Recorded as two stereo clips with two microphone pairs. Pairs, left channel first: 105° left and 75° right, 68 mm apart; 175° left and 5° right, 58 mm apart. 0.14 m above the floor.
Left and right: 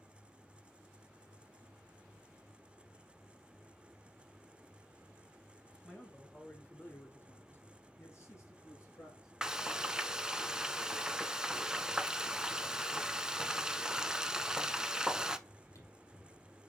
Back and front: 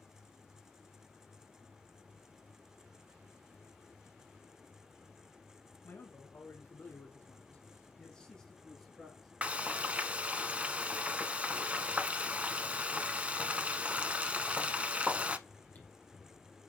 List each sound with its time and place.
5.8 s a man speaking: 170° left, 2.0 m; by 9.3 s 90° left, 2.5 m
9.4 s frying: 5° left, 0.5 m
15.5 s chewing: 120° left, 2 m